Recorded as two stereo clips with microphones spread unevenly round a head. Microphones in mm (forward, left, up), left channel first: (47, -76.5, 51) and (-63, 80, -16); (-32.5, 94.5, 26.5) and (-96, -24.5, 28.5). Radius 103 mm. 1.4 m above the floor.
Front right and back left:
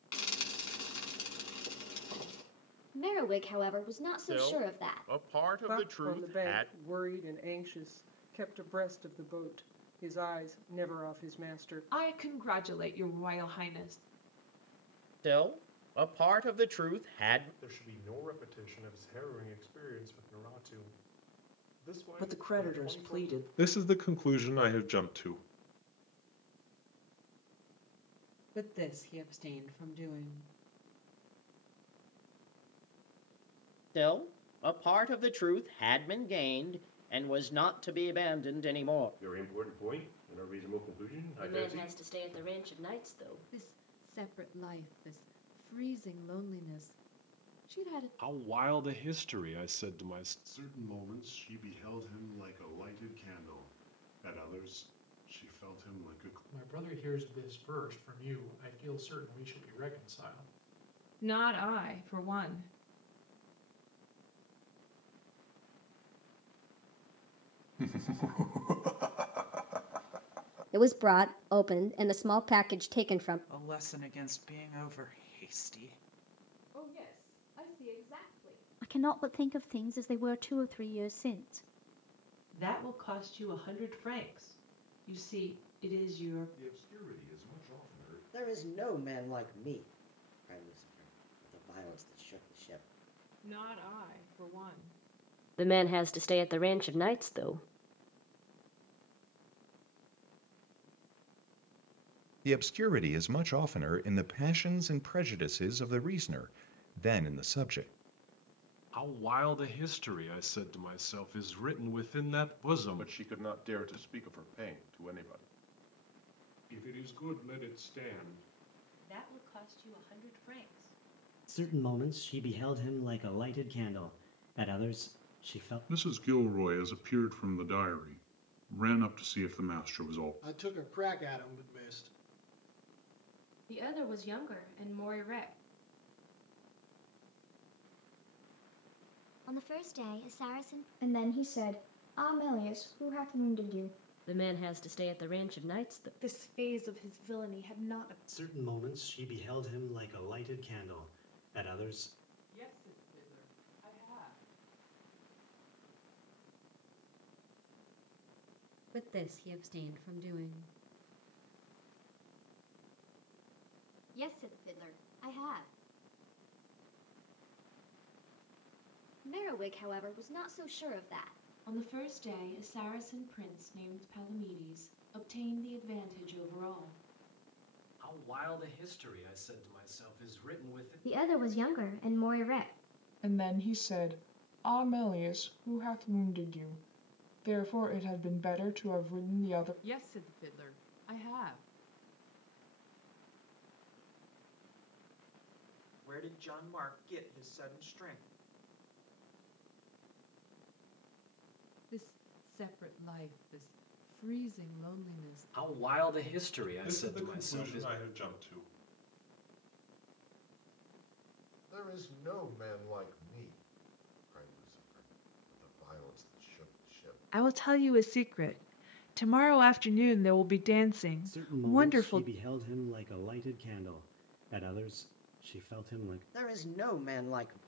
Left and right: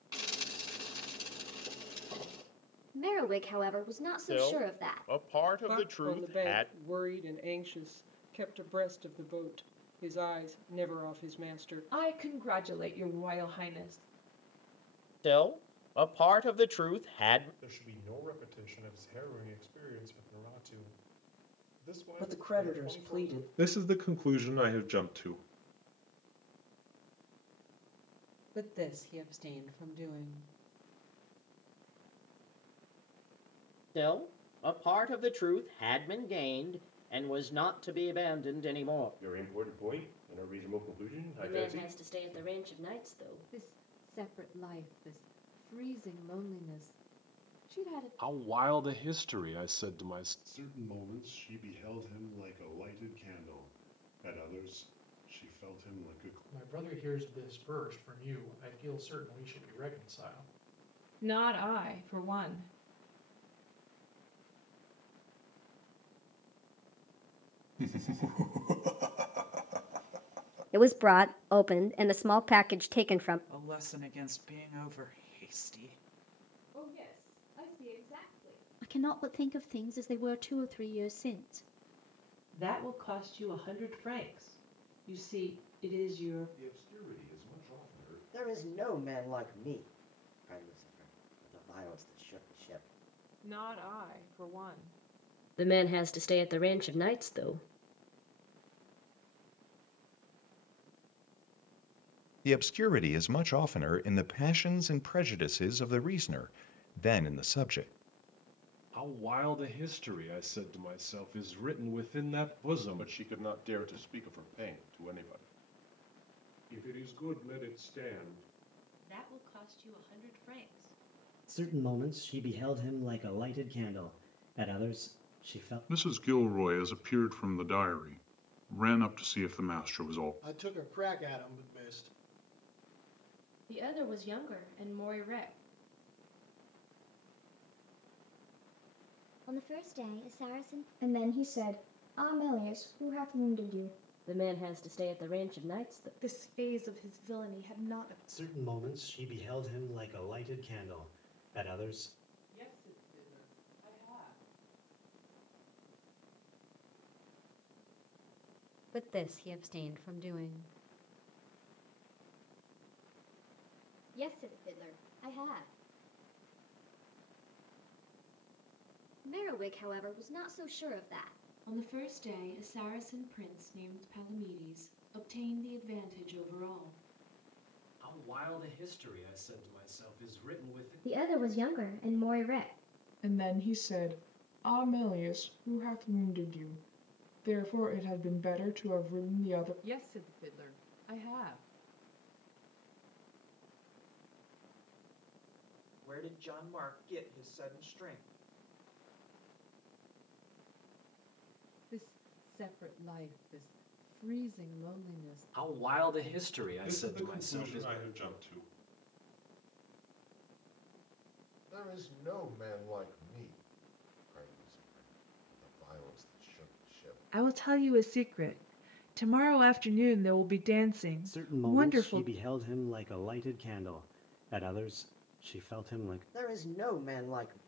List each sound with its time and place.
0.1 s frying: 45° right, 6 m
2.9 s a woman speaking: 120° right, 2.0 m
4.3 s a man speaking: 95° left, 0.6 m
5.7 s a woman speaking: 160° right, 1.5 m
11.9 s a woman speaking: 60° right, 2.5 m
15.2 s a man speaking: 105° left, 0.6 m
17.6 s a man speaking: 125° right, 4 m
22.2 s a woman speaking: 45° right, 2.5 m
23.6 s a man speaking: 95° right, 1.0 m
28.6 s a woman speaking: 110° right, 4 m
34.0 s a man speaking: 5° right, 0.7 m
39.2 s a man speaking: 100° right, 3.5 m
41.4 s a woman speaking: 60° right, 5.5 m
43.5 s a woman speaking: 20° right, 1.2 m
48.2 s a man speaking: 175° right, 0.8 m
50.5 s a man speaking: 75° right, 7 m
56.5 s a man speaking: 30° right, 5.5 m
61.2 s a woman speaking: 100° right, 3 m
67.8 s laughter: 145° right, 1.1 m
70.7 s a woman speaking: 165° left, 0.5 m
73.5 s a woman speaking: 100° right, 1.6 m
76.7 s a woman speaking: 55° right, 5.5 m
78.8 s a woman speaking: 15° left, 0.5 m
82.5 s a woman speaking: 55° right, 3.5 m
86.5 s a man speaking: 90° right, 9.5 m
88.3 s a man speaking: 5° left, 3 m
93.4 s a woman speaking: straight behind, 1.9 m
95.6 s a woman speaking: 20° left, 0.7 m
102.5 s a man speaking: 80° left, 0.6 m
108.9 s a man speaking: 65° right, 1.1 m
113.0 s a man speaking: 145° right, 2 m
116.7 s a man speaking: 10° right, 5.5 m
119.0 s a woman speaking: 95° right, 7 m
121.5 s a man speaking: 80° right, 1.1 m
125.9 s a man speaking: 155° left, 1.8 m
130.4 s a man speaking: 90° right, 3.5 m
133.7 s a woman speaking: 95° right, 6.5 m
139.5 s a woman speaking: 60° right, 0.9 m
141.0 s a woman speaking: 95° right, 1.5 m
144.3 s a woman speaking: 40° right, 0.8 m
146.2 s a woman speaking: 105° right, 4 m
148.3 s a man speaking: 30° right, 4.5 m
152.5 s a woman speaking: 85° right, 9.5 m
158.9 s a woman speaking: 160° left, 1.2 m
164.2 s a woman speaking: 55° right, 2.5 m
169.2 s a woman speaking: 115° right, 2 m
171.7 s a woman speaking: 115° right, 7 m
178.0 s a man speaking: 70° right, 8.5 m
181.1 s a woman speaking: 75° right, 1.2 m
183.2 s a woman speaking: 10° left, 1.6 m
189.8 s a woman speaking: 90° right, 1.1 m
196.0 s a man speaking: 45° right, 7 m
201.9 s a woman speaking: 65° right, 1.8 m
205.5 s a man speaking: 95° right, 2.5 m
206.8 s a man speaking: 105° right, 9.5 m
211.7 s a man speaking: 30° right, 6.5 m
217.3 s a woman speaking: 95° right, 0.6 m
221.2 s a man speaking: 160° left, 0.7 m
226.3 s a man speaking: 15° right, 1.0 m